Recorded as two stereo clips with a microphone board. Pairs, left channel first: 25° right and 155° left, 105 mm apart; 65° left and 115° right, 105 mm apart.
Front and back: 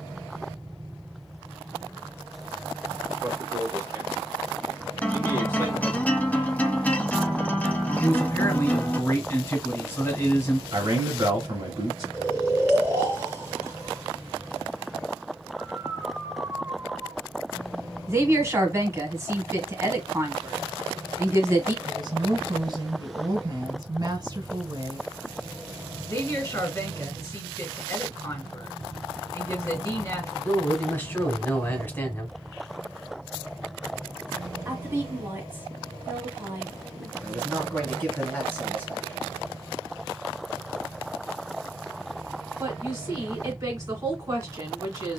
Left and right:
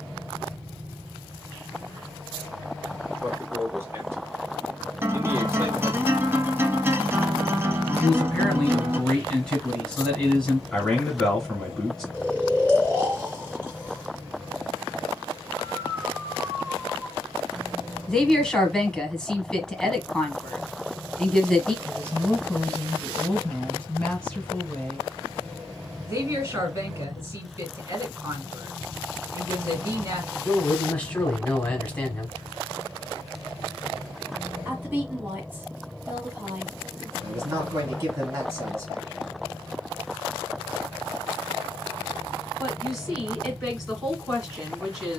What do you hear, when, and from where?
3.2 s a man speaking: 160° right, 1.7 m
5.0 s a guitar: 80° right, 0.5 m
8.0 s a man speaking: 5° right, 1.7 m
10.7 s a man speaking: 150° left, 1.6 m
12.1 s snoring: 160° right, 1.9 m
18.1 s a woman speaking: 145° left, 1.1 m
21.9 s a woman speaking: 145° left, 2 m
26.1 s a woman speaking: 65° right, 1.8 m
30.4 s a man speaking: 10° left, 1.3 m
34.6 s a woman speaking: 160° right, 1.6 m
37.2 s a man speaking: 80° right, 1.9 m
42.6 s a woman speaking: 160° left, 1.8 m